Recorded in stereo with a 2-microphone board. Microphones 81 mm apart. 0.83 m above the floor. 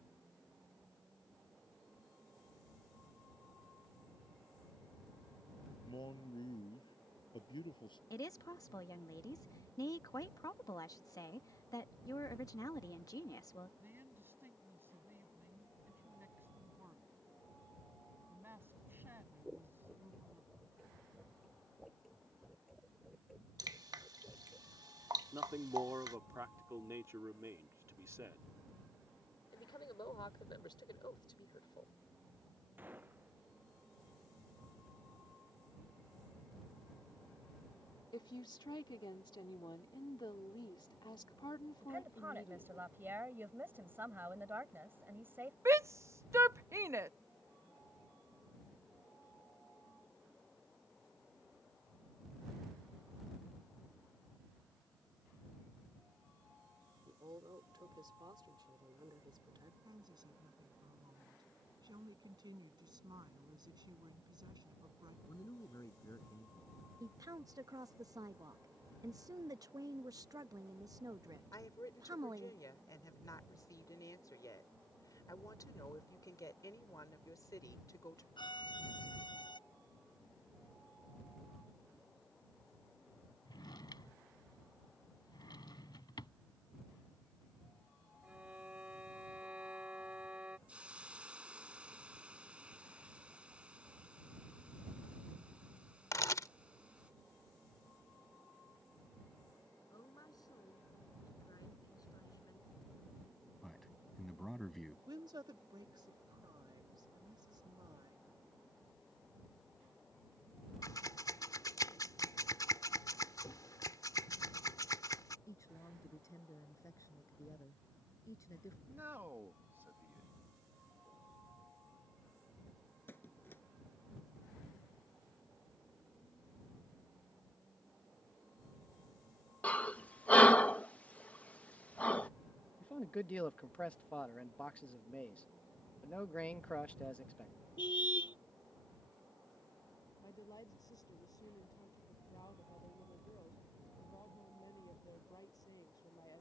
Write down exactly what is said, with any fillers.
Mon Rouge, a beautiful. It is possible, young ladies, nay, quite probable, I should say, that your originality and genius will. The indistinctness of the evening intermixed and worked. The mask of shadow was overlooked. Nothing more of a practical nature remained to be said. In becoming a Mohawk, the members took an oath to be hurtful. If you strike against anyone in the least, ask pardon for it. Depend upon it, Mister LaPierre. You've missed him somehow in the darkness, and he's safe. Mister Peanut! The old oak took his foster children under his protection. Frances had nothing for a moment. She only continued to smile as if she were in possession of a bright. When the newly married Puritan, he pounced across the sidewalk, and soon the twain were struggling in the snowdrift. I have written pummeling to Virginia and have not received an answer yet. I want to know if you can get anyone of your city to go to... broader view. Winds are the breaks of crimes, and this is mine. Each longed to be tender and affectionate to the other, each in a different... No, said the idiot. A good deal of compressed fodder and boxes of maize, but no grain crushed as expected. My delighted sister was soon in touch with the crowd of other little girls, who brought home many of their bright sayings from my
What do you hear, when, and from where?
5.8 s a man speaking: 80° left
8.1 s a woman speaking: 50° left (ahead or behind)
13.8 s a man speaking: 30° right (ahead or behind)
19.4 s scissors: centre (ahead or behind)
23.6 s dripping: 55° right (ahead or behind)
25.3 s a man speaking: 35° right (ahead or behind)
29.5 s a woman speaking: 75° left (ahead or behind)
32.8 s a gunshot: 25° right (ahead or behind)
38.1 s a woman speaking: 70° left (ahead or behind)
41.8 s a woman speaking: 25° right (ahead or behind)
45.6 s a shout: 35° right (ahead or behind)
57.0 s a woman speaking: 70° right (ahead or behind)
59.9 s a woman speaking: 65° right (ahead or behind)
65.2 s a man speaking: 45° left (ahead or behind)
67.0 s a woman speaking: 50° right (ahead or behind)
71.5 s a woman speaking: 50° left (ahead or behind)
78.4 s a violin: 85° left
83.5 s a drawer: 65° left (ahead or behind)
88.2 s a violin: 15° right (ahead or behind)
90.7 s a hiss: 15° right (ahead or behind)
96.1 s a camera shutter: 45° left (ahead or behind)
99.9 s a woman speaking: 55° left (ahead or behind)
103.6 s a man speaking: centre (ahead or behind)
105.1 s a woman speaking: 65° right (ahead or behind)
110.8 s scissors: 50° left (ahead or behind)
115.5 s a woman speaking: 40° left (ahead or behind)
118.9 s a man speaking: 30° right (ahead or behind)
123.1 s a squeak: 30° left (ahead or behind)
129.6 s breathing: 20° left (ahead or behind)
132.8 s a man speaking: 15° left (ahead or behind)
137.8 s a car horn: 70° left (ahead or behind)
140.2 s a woman speaking: 50° left (ahead or behind)